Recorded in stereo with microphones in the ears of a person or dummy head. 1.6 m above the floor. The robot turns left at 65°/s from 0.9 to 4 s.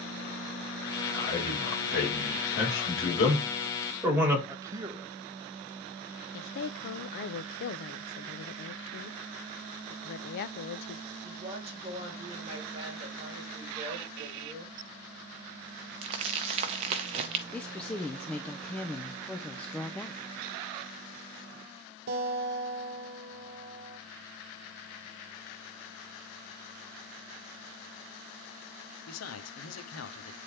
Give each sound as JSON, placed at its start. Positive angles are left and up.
{"t": 1.1, "sound": "a man speaking", "azimuth_deg": 175, "distance_m": 5.0}
{"t": 4.5, "sound": "a man speaking", "side_deg": -20, "distance_m": 1.3}
{"t": 6.3, "sound": "a woman speaking", "side_deg": 60, "distance_m": 0.7}
{"t": 11.2, "sound": "a woman speaking", "side_deg": -30, "distance_m": 3.0}
{"t": 16.0, "sound": "crumpling", "side_deg": -30, "distance_m": 0.7}
{"t": 17.5, "sound": "a woman speaking", "side_deg": 5, "distance_m": 0.6}
{"t": 22.1, "sound": "a guitar", "side_deg": -60, "distance_m": 1.2}
{"t": 29.1, "sound": "a man speaking", "side_deg": 80, "distance_m": 1.2}